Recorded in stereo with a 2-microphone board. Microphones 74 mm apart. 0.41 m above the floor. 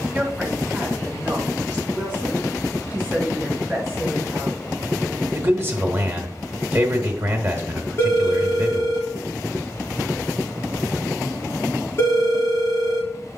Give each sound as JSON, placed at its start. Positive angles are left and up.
{"t": 0.1, "sound": "a woman speaking", "side_deg": -10, "distance_m": 1.8}
{"t": 5.3, "sound": "a man speaking", "side_deg": -30, "distance_m": 1.3}
{"t": 8.0, "sound": "a phone ringing", "side_deg": 35, "distance_m": 3.5}